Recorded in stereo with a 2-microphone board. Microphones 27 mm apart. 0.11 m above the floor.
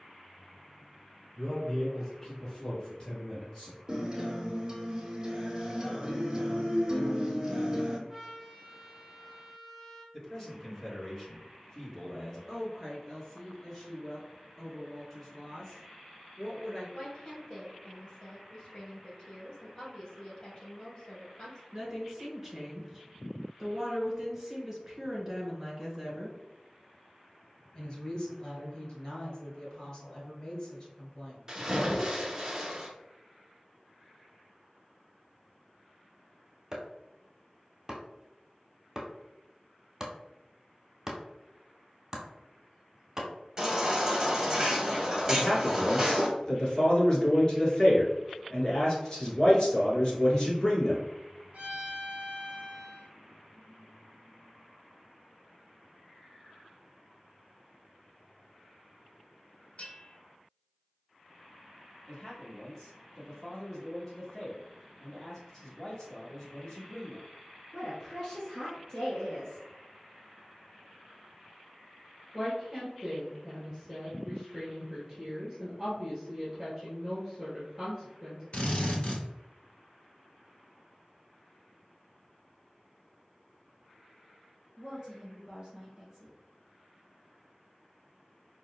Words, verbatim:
You ought to be able to keep afloat for ten minutes. The present Confederation, feeble as... Okay, Elsie, as she wept over Walter's loss, what would I... Why can't they? Annie said, restraining her tears and obviously attaching no sort of consequence. Nothing seemed changed. The water within seemed as pure and diamond-like as ever. In his recent letter, he denies that the apostle ever made such a complaint. It happened once that the father was going to the fair, and asked his wife's daughters what he should bring them. It happened once that the father was going to the fair, and asked his wife's daughters what he should bring them. What a precious hot day it is. Why can't they? Annie said, restraining her tears and obviously attaching no sort of consequence. Woe to him who bars my exit.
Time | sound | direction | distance
1.4 | a man speaking | centre (ahead or behind) | 1.8 m
3.9 | a guitar | 25° right (ahead or behind) | 0.9 m
8.1 | a trumpet | 15° right (ahead or behind) | 1.6 m
10.1 | a man speaking | 25° left (ahead or behind) | 1.5 m
12.5 | a woman speaking | centre (ahead or behind) | 1.3 m
16.9 | a woman speaking | 25° left (ahead or behind) | 2.0 m
21.7 | a woman speaking | 15° right (ahead or behind) | 1.5 m
27.8 | a woman speaking | 35° left (ahead or behind) | 1.6 m
31.5 | a splash | 20° right (ahead or behind) | 1.0 m
36.7 | chopping | 15° right (ahead or behind) | 1.0 m
43.6 | a baby crying | 25° right (ahead or behind) | 1.5 m
45.3 | a man speaking | 35° left (ahead or behind) | 1.4 m
51.5 | a violin | 60° right (ahead or behind) | 0.8 m
59.8 | a bell | 45° left (ahead or behind) | 0.6 m
62.1 | a man speaking | 20° left (ahead or behind) | 1.2 m
67.7 | a woman speaking | 20° left (ahead or behind) | 1.3 m
72.3 | a woman speaking | 15° right (ahead or behind) | 1.5 m
78.5 | a drill | 45° left (ahead or behind) | 1.3 m
84.8 | a woman speaking | 15° right (ahead or behind) | 1.7 m